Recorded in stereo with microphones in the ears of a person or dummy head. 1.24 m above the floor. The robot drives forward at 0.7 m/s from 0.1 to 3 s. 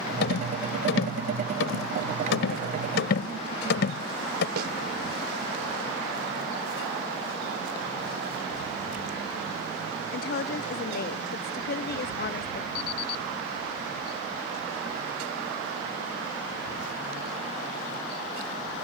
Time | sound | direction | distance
0.2 | a rattle | 65° left (ahead or behind) | ?
4.6 | a snare drum | 60° right (ahead or behind) | ?
10.1 | a woman speaking | 50° left (ahead or behind) | ?
12.8 | an alarm clock | 70° left (ahead or behind) | ?